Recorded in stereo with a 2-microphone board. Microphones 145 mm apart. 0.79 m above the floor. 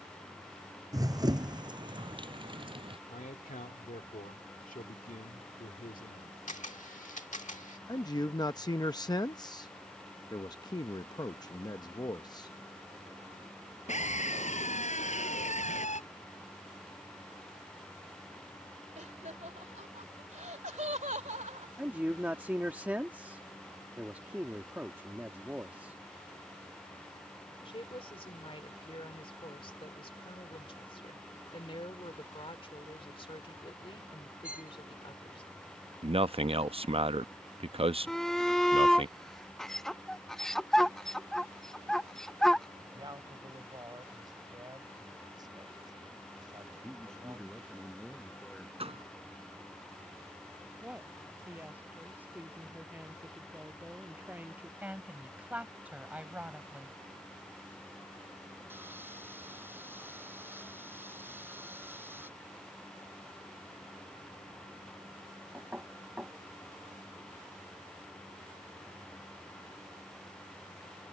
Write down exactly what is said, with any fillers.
My account, therefore, shall begin where his ends. And you've not seen her since? There was keen reproach in Ned's voice. And you've not seen her since? There was keen reproach in Ned's voice. Shapeless as he might appear on his horse that was Colonel Winchester, the nearer were the broad shoulders of Sergeant Whitley and the figures of the others. Nothing else mattered, because nothing. What? He asked her, seizing her hands at his elbow and trying to... Anthony clasped her ironically.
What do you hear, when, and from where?
0.9 s running footsteps: 25° right (ahead or behind); by 3.0 s 40° right (ahead or behind)
3.1 s a man speaking: 75° left (ahead or behind)
6.5 s a camera shutter: 60° left (ahead or behind)
7.9 s a man speaking: 30° left (ahead or behind)
13.9 s a scream: 55° left (ahead or behind)
19.0 s laughter: 55° right (ahead or behind)
21.8 s a man speaking: 15° right (ahead or behind)
27.6 s a woman speaking: 40° left (ahead or behind)
34.4 s a violin: 85° left
36.0 s a man speaking: 40° right (ahead or behind)
38.1 s a shout: 5° left (ahead or behind)
42.9 s a woman speaking: 30° right (ahead or behind)
46.8 s a man speaking: 5° left (ahead or behind)
48.8 s a door slam: 45° right (ahead or behind)
50.8 s a woman speaking: 10° right (ahead or behind)
54.8 s a woman speaking: 10° right (ahead or behind)
58.7 s sawing: 15° right (ahead or behind)
65.5 s knocking: 10° right (ahead or behind)